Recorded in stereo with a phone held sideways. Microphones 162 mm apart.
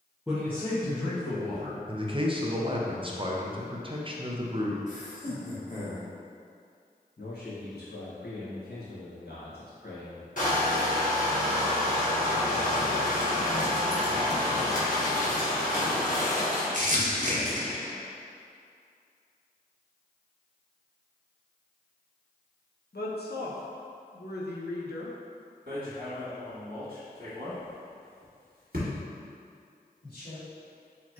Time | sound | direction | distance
0.3 | a man speaking | 5° right (ahead or behind) | 0.6 m
1.9 | a man speaking | 35° right (ahead or behind) | 0.5 m
4.9 | laughter | 50° left (ahead or behind) | 1.3 m
7.2 | a man speaking | 85° left | 1.4 m
10.4 | crushing | 55° left (ahead or behind) | 1.2 m
16.7 | crumpling | 55° right (ahead or behind) | 0.9 m
22.9 | a woman speaking | 85° left | 0.7 m
25.7 | hammering | 65° right (ahead or behind) | 1.6 m
30.0 | a man speaking | 70° left (ahead or behind) | 1.8 m